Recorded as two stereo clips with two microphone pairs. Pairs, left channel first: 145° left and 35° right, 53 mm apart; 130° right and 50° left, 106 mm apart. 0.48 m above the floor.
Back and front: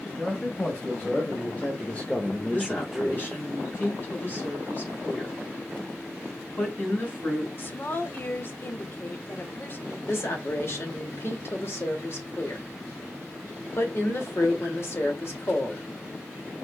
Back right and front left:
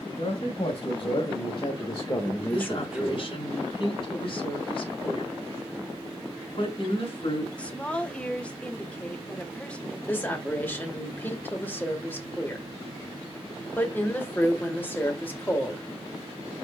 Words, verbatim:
There are three points to observe in the attempt to discover the nature this operation into the soil is clear. Put in the fruit. Small ears indicate that a person... This operation, repeat till the syrup is clear. Put in the fruit when the syrup is cold.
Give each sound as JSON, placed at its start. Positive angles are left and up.
{"t": 0.2, "sound": "a man speaking", "azimuth_deg": -155, "distance_m": 3.0}
{"t": 2.5, "sound": "a woman speaking", "azimuth_deg": -165, "distance_m": 4.0}
{"t": 7.6, "sound": "a woman speaking", "azimuth_deg": 160, "distance_m": 1.0}
{"t": 10.1, "sound": "a woman speaking", "azimuth_deg": 160, "distance_m": 2.0}